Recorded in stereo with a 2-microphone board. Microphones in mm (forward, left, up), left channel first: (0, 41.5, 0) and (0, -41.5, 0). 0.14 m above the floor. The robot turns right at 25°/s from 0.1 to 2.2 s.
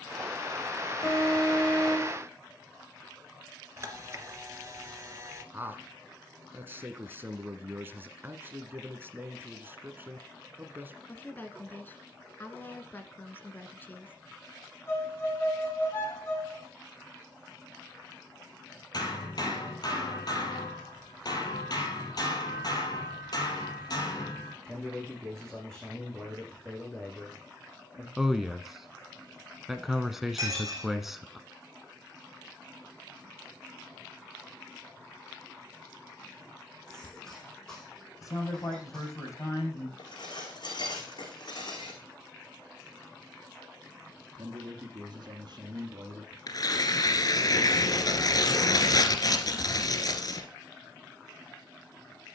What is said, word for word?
Ah, that sacred symbol of yours has actually given its name to a description of best. Coffee by Compass, Avalar, breadcrumbs, and bread and cheese. Tender gazes on the shining blade of the fatal dagger. Oh yes, that conversation took place. Sounds like fighting first for a time. Tender gazes on the shining blade.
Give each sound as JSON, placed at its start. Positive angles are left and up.
{"t": 1.0, "sound": "an alarm", "side_deg": 35, "distance_m": 8.5}
{"t": 3.8, "sound": "a camera shutter", "side_deg": -35, "distance_m": 2.5}
{"t": 5.5, "sound": "a man speaking", "side_deg": -25, "distance_m": 1.8}
{"t": 11.1, "sound": "a woman speaking", "side_deg": 25, "distance_m": 1.6}
{"t": 14.9, "sound": "a violin", "side_deg": 30, "distance_m": 7.5}
{"t": 18.9, "sound": "hammering", "side_deg": 55, "distance_m": 3.5}
{"t": 24.6, "sound": "a man speaking", "side_deg": 5, "distance_m": 8.5}
{"t": 28.2, "sound": "a man speaking", "side_deg": -5, "distance_m": 1.1}
{"t": 30.4, "sound": "dishes clattering", "side_deg": -40, "distance_m": 5.0}
{"t": 36.9, "sound": "a cough", "side_deg": 5, "distance_m": 6.5}
{"t": 38.2, "sound": "a man speaking", "side_deg": 45, "distance_m": 5.5}
{"t": 40.0, "sound": "dishes clattering", "side_deg": 60, "distance_m": 6.0}
{"t": 44.3, "sound": "a man speaking", "side_deg": -55, "distance_m": 3.0}
{"t": 46.5, "sound": "tearing paper", "side_deg": 50, "distance_m": 1.7}